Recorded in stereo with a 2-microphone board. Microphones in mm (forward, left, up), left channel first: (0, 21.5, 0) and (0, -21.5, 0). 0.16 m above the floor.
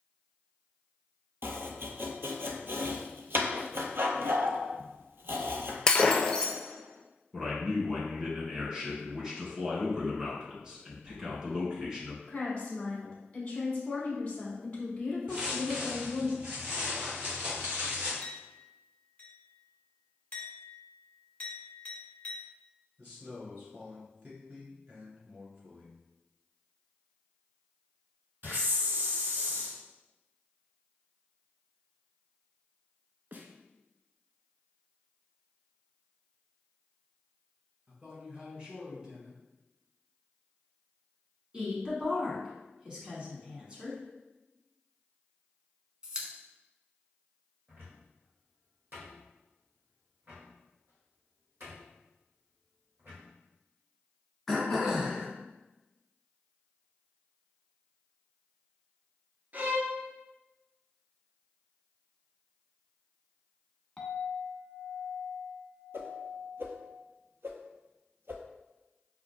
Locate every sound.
1.4 s chopping: 65° right (ahead or behind), 0.6 m
5.9 s breaking glass: 20° left (ahead or behind), 0.5 m
7.3 s a man speaking: 20° right (ahead or behind), 1.8 m
12.3 s a woman speaking: 25° left (ahead or behind), 1.1 m
15.3 s footsteps: 25° right (ahead or behind), 0.8 m; by 18.1 s 40° right (ahead or behind), 3 m
18.2 s a clink: 30° left (ahead or behind), 0.8 m
23.0 s a man speaking: 40° right (ahead or behind), 1.9 m
28.4 s a hiss: 55° right (ahead or behind), 0.9 m
33.3 s a snare drum: 50° right (ahead or behind), 0.7 m
37.9 s a man speaking: 20° right (ahead or behind), 1.4 m
41.5 s a woman speaking: 20° right (ahead or behind), 1.3 m
46.0 s a pop: 20° right (ahead or behind), 0.7 m
47.7 s a cupboard door: 45° right (ahead or behind), 1.8 m
54.5 s throat clearing: centre (ahead or behind), 1.6 m
59.5 s a violin: 45° right (ahead or behind), 0.7 m
64.0 s a clink: 10° left (ahead or behind), 0.8 m
65.9 s a whoosh: 65° right (ahead or behind), 0.5 m